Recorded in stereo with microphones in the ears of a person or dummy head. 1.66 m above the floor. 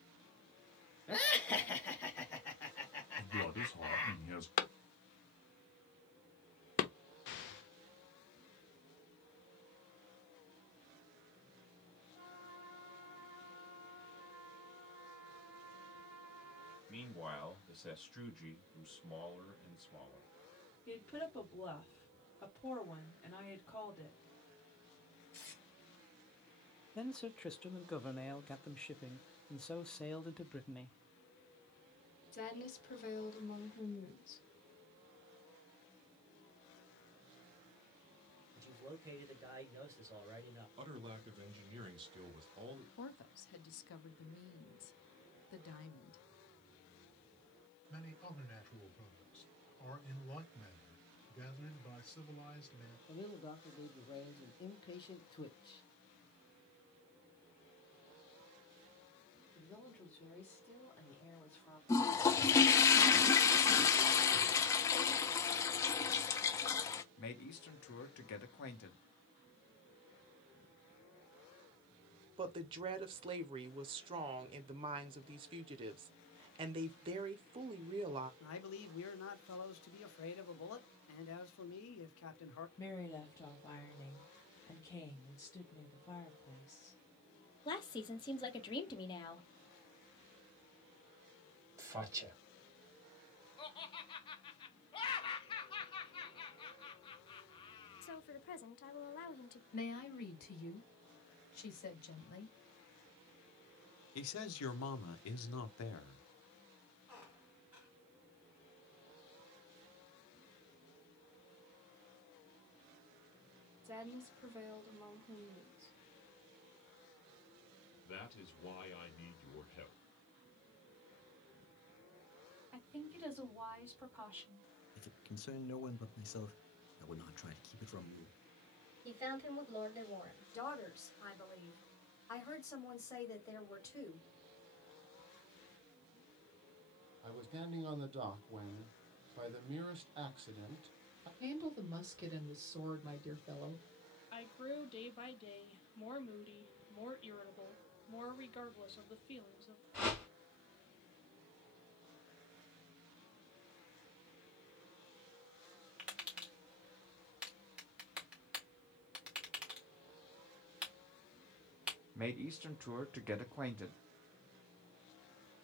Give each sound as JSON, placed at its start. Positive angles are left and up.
{"t": 1.1, "sound": "laughter", "side_deg": 10, "distance_m": 0.8}
{"t": 3.2, "sound": "a man speaking", "side_deg": 35, "distance_m": 0.7}
{"t": 4.6, "sound": "a clap", "side_deg": 40, "distance_m": 0.6}
{"t": 7.3, "sound": "an explosion", "side_deg": 45, "distance_m": 0.5}
{"t": 12.2, "sound": "a trumpet", "side_deg": -5, "distance_m": 2.5}
{"t": 16.9, "sound": "a man speaking", "side_deg": 0, "distance_m": 1.4}
{"t": 20.9, "sound": "a woman speaking", "side_deg": 15, "distance_m": 1.6}
{"t": 25.3, "sound": "tape being pulled", "side_deg": 15, "distance_m": 1.8}
{"t": 26.9, "sound": "a man speaking", "side_deg": 0, "distance_m": 0.6}
{"t": 32.3, "sound": "a woman speaking", "side_deg": 50, "distance_m": 1.3}
{"t": 38.5, "sound": "a man speaking", "side_deg": -20, "distance_m": 1.5}
{"t": 40.8, "sound": "a man speaking", "side_deg": -30, "distance_m": 1.4}
{"t": 43.0, "sound": "a woman speaking", "side_deg": 65, "distance_m": 0.8}
{"t": 47.9, "sound": "a man speaking", "side_deg": 5, "distance_m": 2.5}
{"t": 53.1, "sound": "a man speaking", "side_deg": 20, "distance_m": 0.8}
{"t": 59.5, "sound": "a woman speaking", "side_deg": 10, "distance_m": 1.1}
{"t": 61.9, "sound": "a toilet flushing", "side_deg": 15, "distance_m": 0.5}
{"t": 67.2, "sound": "a man speaking", "side_deg": 55, "distance_m": 1.0}
{"t": 72.4, "sound": "a woman speaking", "side_deg": -35, "distance_m": 0.7}
{"t": 78.4, "sound": "a man speaking", "side_deg": 70, "distance_m": 0.9}
{"t": 82.8, "sound": "a woman speaking", "side_deg": 20, "distance_m": 0.8}
{"t": 87.7, "sound": "a woman speaking", "side_deg": 25, "distance_m": 1.2}
{"t": 91.8, "sound": "a man speaking", "side_deg": -20, "distance_m": 1.7}
{"t": 93.6, "sound": "laughter", "side_deg": 25, "distance_m": 0.6}
{"t": 98.0, "sound": "a woman speaking", "side_deg": 45, "distance_m": 0.6}
{"t": 99.7, "sound": "a woman speaking", "side_deg": 50, "distance_m": 1.6}
{"t": 104.2, "sound": "a man speaking", "side_deg": 75, "distance_m": 1.0}
{"t": 107.1, "sound": "a squeak", "side_deg": -10, "distance_m": 1.3}
{"t": 113.8, "sound": "a woman speaking", "side_deg": -15, "distance_m": 1.8}
{"t": 118.0, "sound": "a man speaking", "side_deg": 60, "distance_m": 1.1}
{"t": 122.7, "sound": "a woman speaking", "side_deg": -10, "distance_m": 2.5}
{"t": 125.0, "sound": "a man speaking", "side_deg": 75, "distance_m": 0.7}
{"t": 129.0, "sound": "a woman speaking", "side_deg": -15, "distance_m": 2.5}
{"t": 130.5, "sound": "a woman speaking", "side_deg": 20, "distance_m": 1.4}
{"t": 137.2, "sound": "a man speaking", "side_deg": -35, "distance_m": 1.0}
{"t": 141.4, "sound": "a woman speaking", "side_deg": -20, "distance_m": 1.4}
{"t": 144.3, "sound": "a woman speaking", "side_deg": 30, "distance_m": 1.1}
{"t": 149.9, "sound": "a whoosh", "side_deg": -5, "distance_m": 1.5}
{"t": 156.0, "sound": "tapping", "side_deg": -5, "distance_m": 1.8}
{"t": 162.2, "sound": "a man speaking", "side_deg": -10, "distance_m": 0.6}